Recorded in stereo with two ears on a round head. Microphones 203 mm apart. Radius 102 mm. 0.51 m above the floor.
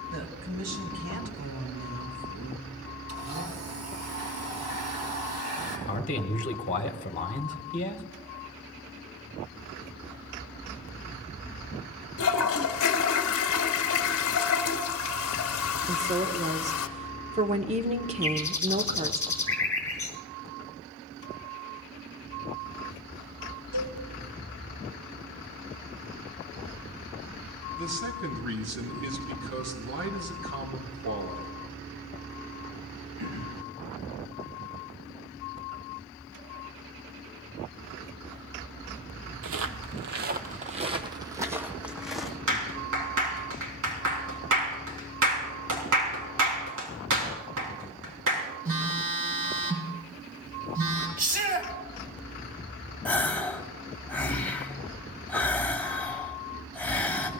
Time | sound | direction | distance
0.1 | a woman speaking | 75° right (ahead or behind) | 3.5 m
3.1 | a blender | 80° right | 5 m
5.9 | a man speaking | 35° left (ahead or behind) | 1.5 m
12.2 | a toilet flushing | 65° left (ahead or behind) | 0.8 m
15.9 | a woman speaking | 30° right (ahead or behind) | 0.9 m
18.2 | a bird | 15° left (ahead or behind) | 4 m
23.7 | a cowbell | 85° right | 5 m
27.8 | a man speaking | 55° right (ahead or behind) | 3 m
33.2 | throat clearing | 60° right (ahead or behind) | 6.5 m
39.4 | footsteps | 65° right (ahead or behind) | 1.2 m
42.5 | a clap | 65° right (ahead or behind) | 4.5 m
48.6 | a phone buzzing | 40° right (ahead or behind) | 4.5 m
51.2 | a shout | 40° right (ahead or behind) | 3 m
53.0 | a gasp | 5° left (ahead or behind) | 1.6 m